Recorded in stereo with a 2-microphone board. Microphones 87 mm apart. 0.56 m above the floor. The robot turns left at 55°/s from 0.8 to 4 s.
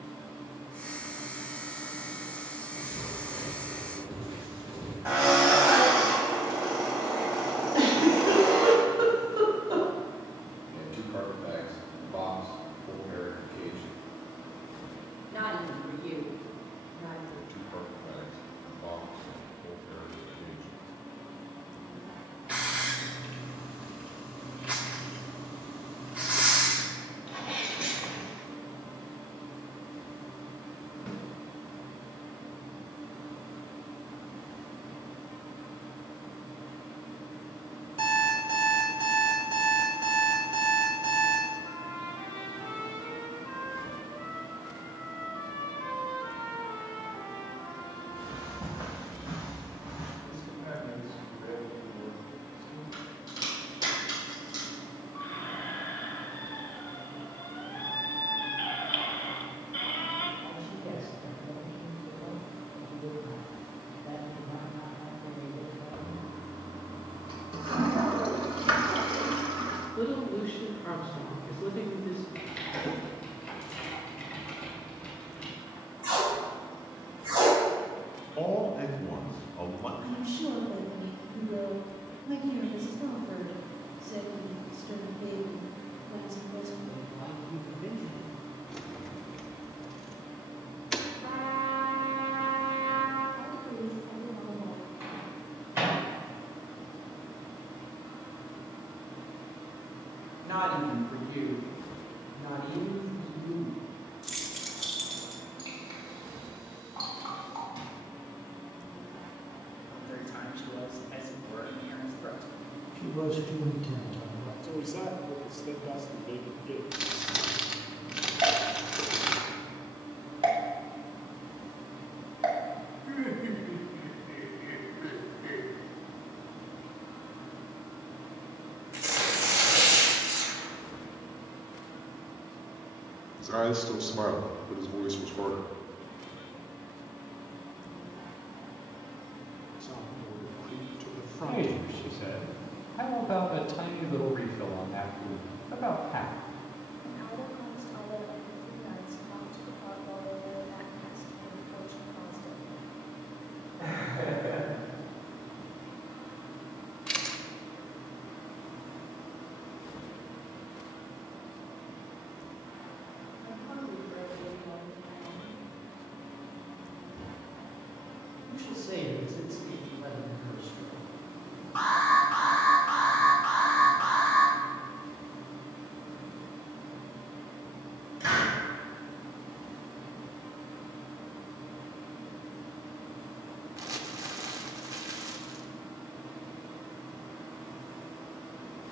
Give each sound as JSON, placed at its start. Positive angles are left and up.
{"t": 2.8, "sound": "writing", "azimuth_deg": -30, "distance_m": 3.0}
{"t": 5.0, "sound": "a drill", "side_deg": -25, "distance_m": 2.0}
{"t": 7.7, "sound": "a giggle", "side_deg": -60, "distance_m": 1.6}
{"t": 10.7, "sound": "a man speaking", "side_deg": -30, "distance_m": 1.0}
{"t": 15.3, "sound": "a woman speaking", "side_deg": -25, "distance_m": 1.4}
{"t": 17.3, "sound": "a man speaking", "side_deg": 30, "distance_m": 0.6}
{"t": 22.5, "sound": "a hiss", "side_deg": -15, "distance_m": 1.1}
{"t": 27.3, "sound": "a sneeze", "side_deg": -10, "distance_m": 1.2}
{"t": 31.1, "sound": "a snare drum", "side_deg": 10, "distance_m": 1.5}
{"t": 38.0, "sound": "an alarm clock", "side_deg": -65, "distance_m": 1.1}
{"t": 41.6, "sound": "a trumpet", "side_deg": -75, "distance_m": 2.5}
{"t": 48.1, "sound": "footsteps", "side_deg": -60, "distance_m": 2.5}
{"t": 50.2, "sound": "a man speaking", "side_deg": -65, "distance_m": 1.9}
{"t": 52.9, "sound": "a crack", "side_deg": -50, "distance_m": 2.0}
{"t": 55.1, "sound": "a squeak", "side_deg": 25, "distance_m": 0.9}
{"t": 60.4, "sound": "a man speaking", "side_deg": -55, "distance_m": 2.5}
{"t": 65.9, "sound": "a toilet flushing", "side_deg": -85, "distance_m": 0.8}
{"t": 70.0, "sound": "a woman speaking", "side_deg": 25, "distance_m": 1.3}
{"t": 72.3, "sound": "typing on a keyboard", "side_deg": 10, "distance_m": 2.0}
{"t": 76.0, "sound": "tape being pulled", "side_deg": -65, "distance_m": 1.8}
{"t": 78.4, "sound": "a man speaking", "side_deg": 15, "distance_m": 0.8}
{"t": 80.0, "sound": "a woman speaking", "side_deg": -35, "distance_m": 1.4}
{"t": 86.8, "sound": "a man speaking", "side_deg": -20, "distance_m": 1.1}
{"t": 88.7, "sound": "keys jangling", "side_deg": 5, "distance_m": 0.6}
{"t": 91.2, "sound": "a trumpet", "side_deg": -70, "distance_m": 1.2}
{"t": 93.3, "sound": "a woman speaking", "side_deg": -55, "distance_m": 2.5}
{"t": 95.0, "sound": "a microwave", "side_deg": -30, "distance_m": 2.0}
{"t": 100.4, "sound": "a woman speaking", "side_deg": -50, "distance_m": 1.9}
{"t": 104.2, "sound": "keys jangling", "side_deg": 0, "distance_m": 0.7}
{"t": 105.6, "sound": "dripping", "side_deg": -55, "distance_m": 1.8}
{"t": 107.8, "sound": "a drawer", "side_deg": -75, "distance_m": 1.6}
{"t": 109.9, "sound": "a man speaking", "side_deg": 20, "distance_m": 1.0}
{"t": 113.0, "sound": "a man speaking", "side_deg": 5, "distance_m": 2.0}
{"t": 114.6, "sound": "a man speaking", "side_deg": 5, "distance_m": 0.8}
{"t": 116.9, "sound": "crumpling", "side_deg": -10, "distance_m": 0.6}
{"t": 118.4, "sound": "a pop", "side_deg": -85, "distance_m": 1.1}
{"t": 123.1, "sound": "laughter", "side_deg": -30, "distance_m": 1.3}
{"t": 128.9, "sound": "tearing paper", "side_deg": -35, "distance_m": 1.4}
{"t": 133.4, "sound": "a man speaking", "side_deg": -10, "distance_m": 0.6}
{"t": 139.8, "sound": "a man speaking", "side_deg": 10, "distance_m": 0.6}
{"t": 141.4, "sound": "a man speaking", "side_deg": 35, "distance_m": 0.8}
{"t": 147.0, "sound": "a woman speaking", "side_deg": 25, "distance_m": 0.8}
{"t": 153.8, "sound": "laughter", "side_deg": -30, "distance_m": 3.0}
{"t": 157.1, "sound": "a camera shutter", "side_deg": 10, "distance_m": 0.6}
{"t": 163.4, "sound": "a woman speaking", "side_deg": -45, "distance_m": 1.9}
{"t": 167.2, "sound": "knocking", "side_deg": -70, "distance_m": 2.0}
{"t": 168.5, "sound": "a man speaking", "side_deg": -40, "distance_m": 2.5}
{"t": 171.8, "sound": "an alarm", "side_deg": 15, "distance_m": 1.6}
{"t": 178.2, "sound": "a hiss", "side_deg": -45, "distance_m": 2.0}
{"t": 183.8, "sound": "crumpling", "side_deg": -45, "distance_m": 0.5}